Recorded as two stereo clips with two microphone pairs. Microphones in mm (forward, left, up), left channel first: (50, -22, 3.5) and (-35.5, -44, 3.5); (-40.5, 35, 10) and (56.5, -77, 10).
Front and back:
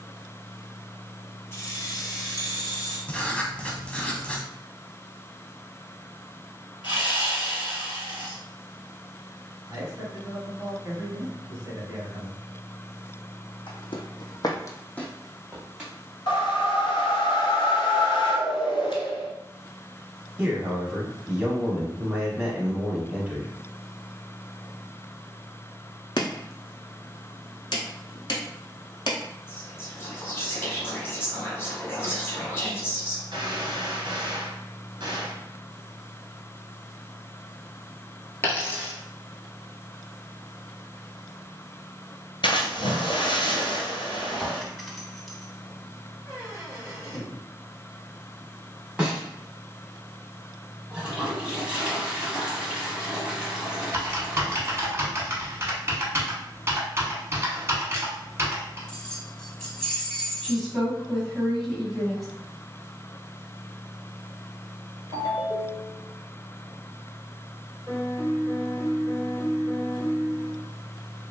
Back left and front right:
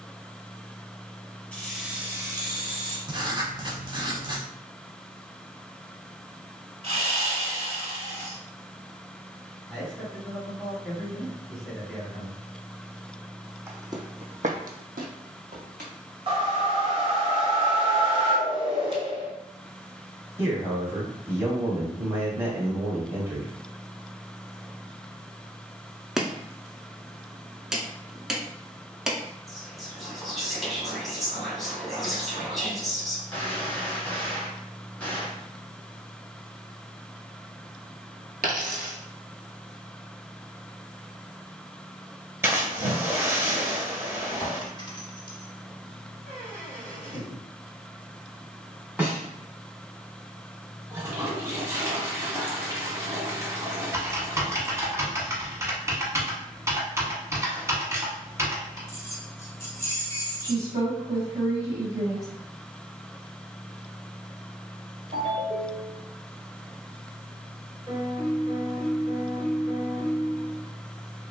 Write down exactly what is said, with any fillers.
Ahí está, tengo la tomada que arriba y se la tierra también. Here, however, the young woman whom I had met in the morning entered. She spoke with hurried eagerness.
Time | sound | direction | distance
1.5 | keys jangling | 50° left | 0.9 m
3.1 | writing | 50° right | 0.5 m
6.8 | sawing | 5° right | 1.6 m
9.7 | a man speaking | 140° right | 1.2 m
13.7 | footsteps | 20° left | 0.7 m
16.3 | a whoosh | straight ahead | 0.8 m
20.4 | a man speaking | 100° right | 1.0 m
26.2 | chopping | 35° left | 0.6 m
29.5 | whispering | 40° left | 1.2 m
33.3 | a gunshot | 150° right | 1.1 m
38.4 | a dropped coin | 50° right | 0.8 m
42.4 | a splash | 20° left | 0.9 m
44.4 | a clink | 105° left | 0.6 m
46.3 | a squeak | 30° right | 1.4 m
49.0 | a snare drum | 110° right | 1.3 m
50.9 | a toilet flushing | 100° right | 0.9 m
53.9 | typing on a keyboard | 115° right | 0.9 m
58.9 | keys jangling | 90° left | 0.7 m
60.4 | a woman speaking | 75° right | 1.1 m
65.1 | a ringtone | 15° right | 1.4 m
67.9 | a piano | 60° right | 1.7 m